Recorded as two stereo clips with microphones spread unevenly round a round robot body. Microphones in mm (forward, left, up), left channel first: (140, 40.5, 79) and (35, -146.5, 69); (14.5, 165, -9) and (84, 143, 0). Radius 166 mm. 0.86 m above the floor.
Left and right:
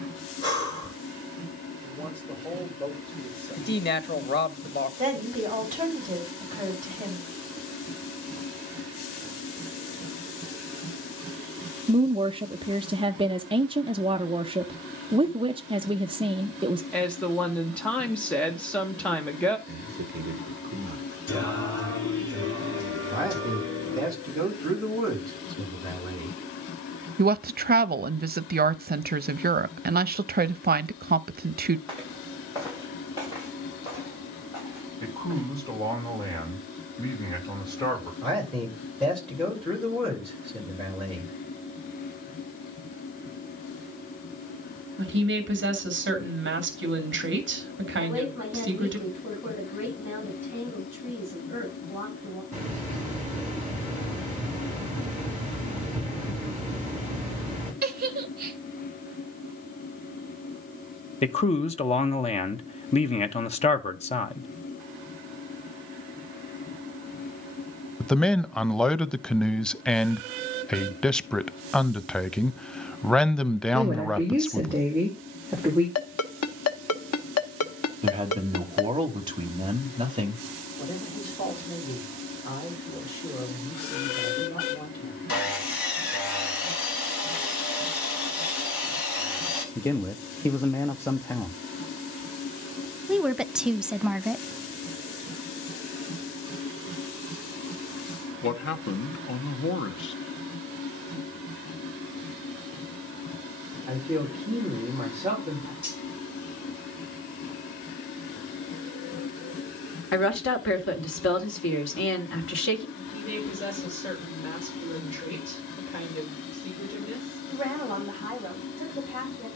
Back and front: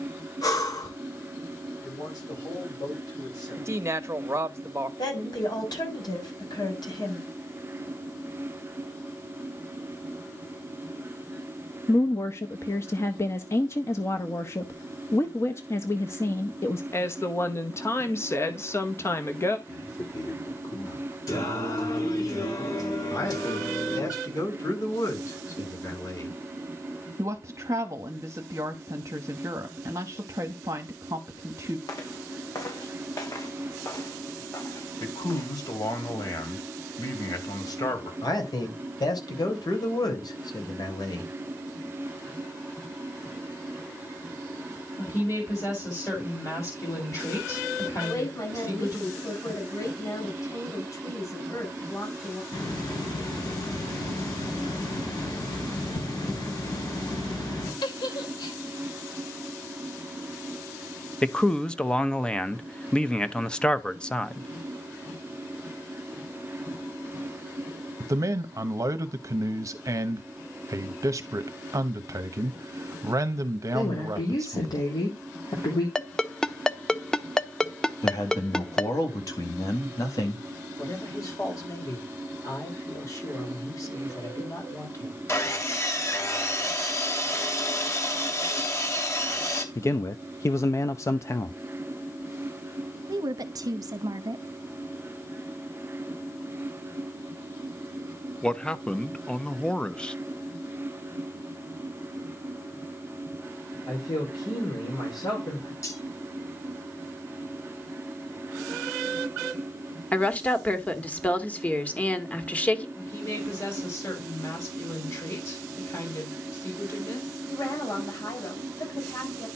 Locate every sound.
0.4 s breathing: 135° left, 3 m
1.8 s a man speaking: 145° left, 7 m
3.6 s a woman speaking: 35° left, 1.4 m
5.0 s a woman speaking: 160° left, 4.5 m
11.9 s a woman speaking: 175° right, 0.7 m
16.9 s a woman speaking: 145° left, 1.1 m
19.7 s a man speaking: 155° right, 1.7 m
21.3 s singing: 140° left, 9 m
23.1 s a man speaking: 135° left, 7.5 m
27.2 s a woman speaking: 80° right, 0.7 m
31.9 s footsteps: 145° left, 4 m; by 35.5 s 125° left, 7 m
35.0 s a man speaking: 140° left, 3.5 m
38.2 s a man speaking: 150° left, 3 m
45.0 s a woman speaking: 140° right, 2.5 m
48.0 s a woman speaking: 125° left, 6 m
52.5 s a hiss: 155° left, 5.5 m
57.8 s a giggle: 170° right, 0.6 m
61.2 s a man speaking: 105° left, 0.9 m
68.0 s a man speaking: 25° right, 0.8 m
73.7 s a woman speaking: 165° left, 2.5 m
76.0 s a ringtone: 80° left, 1.0 m
78.0 s a man speaking: 175° left, 1.8 m
80.8 s a man speaking: 130° left, 4 m
85.3 s sawing: 115° left, 2.5 m
89.8 s a man speaking: 140° left, 0.5 m
93.1 s a woman speaking: 35° right, 0.7 m
98.4 s a man speaking: 90° left, 1.0 m
103.9 s a man speaking: 155° left, 4 m
105.8 s cutlery clinking: 125° left, 8.5 m
110.1 s a woman speaking: 95° left, 2 m
113.0 s a woman speaking: 130° left, 5.5 m
117.5 s a woman speaking: 130° left, 6.5 m